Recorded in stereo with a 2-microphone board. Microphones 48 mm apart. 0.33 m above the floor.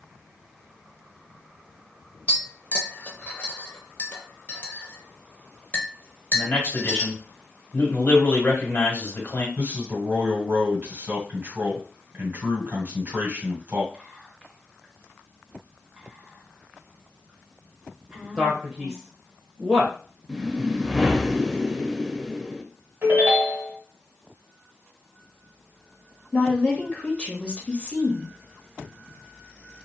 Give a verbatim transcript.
In the next edition, Newton liberally recognizes the claim. This is the royal road to self-control and true concentration of thought. Socrates, what? Not a living creature was to be seen.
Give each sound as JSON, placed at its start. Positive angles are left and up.
{"t": 2.3, "sound": "tapping", "side_deg": 35, "distance_m": 0.5}
{"t": 6.3, "sound": "a man speaking", "side_deg": 45, "distance_m": 1.4}
{"t": 9.6, "sound": "a man speaking", "side_deg": -35, "distance_m": 1.8}
{"t": 13.9, "sound": "whispering", "side_deg": -25, "distance_m": 1.2}
{"t": 18.4, "sound": "a man speaking", "side_deg": -10, "distance_m": 0.9}
{"t": 20.3, "sound": "a whoosh", "side_deg": -10, "distance_m": 0.5}
{"t": 23.0, "sound": "a ringtone", "side_deg": -35, "distance_m": 1.7}
{"t": 26.3, "sound": "a woman speaking", "side_deg": 25, "distance_m": 1.0}